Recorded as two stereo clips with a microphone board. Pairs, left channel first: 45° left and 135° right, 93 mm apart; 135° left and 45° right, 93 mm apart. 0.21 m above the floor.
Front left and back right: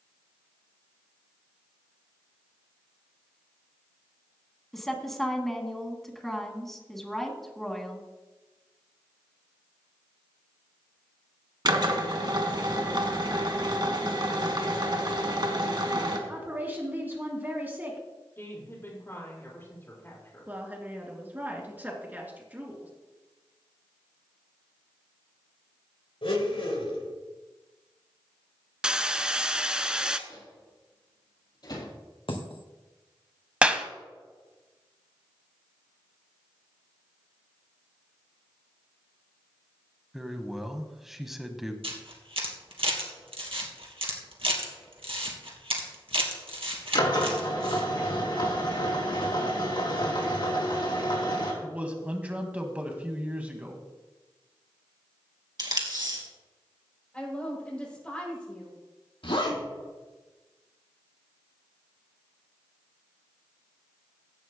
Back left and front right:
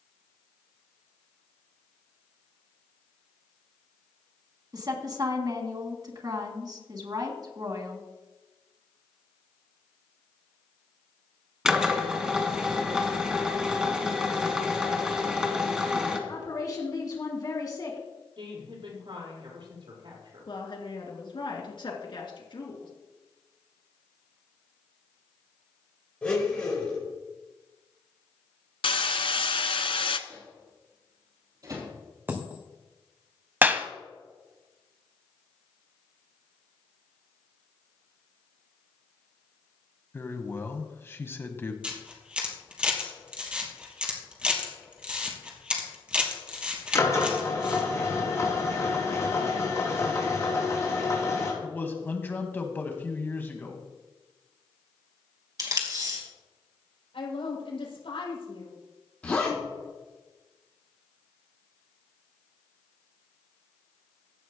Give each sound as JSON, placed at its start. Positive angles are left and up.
{"t": 4.7, "sound": "a woman speaking", "azimuth_deg": -40, "distance_m": 1.8}
{"t": 11.7, "sound": "a drill", "azimuth_deg": -125, "distance_m": 1.6}
{"t": 16.3, "sound": "a woman speaking", "azimuth_deg": 165, "distance_m": 1.5}
{"t": 18.4, "sound": "a woman speaking", "azimuth_deg": -20, "distance_m": 5.0}
{"t": 20.5, "sound": "a woman speaking", "azimuth_deg": 160, "distance_m": 2.5}
{"t": 26.2, "sound": "a blender", "azimuth_deg": 60, "distance_m": 6.0}
{"t": 28.8, "sound": "hammering", "azimuth_deg": 145, "distance_m": 0.7}
{"t": 30.3, "sound": "a microwave", "azimuth_deg": 5, "distance_m": 4.5}
{"t": 32.3, "sound": "a dropped coin", "azimuth_deg": 25, "distance_m": 2.0}
{"t": 33.6, "sound": "a clap", "azimuth_deg": -75, "distance_m": 0.9}
{"t": 40.1, "sound": "a man speaking", "azimuth_deg": 145, "distance_m": 1.1}
{"t": 41.8, "sound": "a camera shutter", "azimuth_deg": -125, "distance_m": 2.5}
{"t": 47.0, "sound": "a drill", "azimuth_deg": 80, "distance_m": 4.5}
{"t": 51.6, "sound": "a man speaking", "azimuth_deg": 170, "distance_m": 1.3}
{"t": 55.6, "sound": "tape being pulled", "azimuth_deg": -95, "distance_m": 2.5}
{"t": 57.1, "sound": "a woman speaking", "azimuth_deg": 125, "distance_m": 6.0}
{"t": 59.2, "sound": "a zipper", "azimuth_deg": 60, "distance_m": 5.5}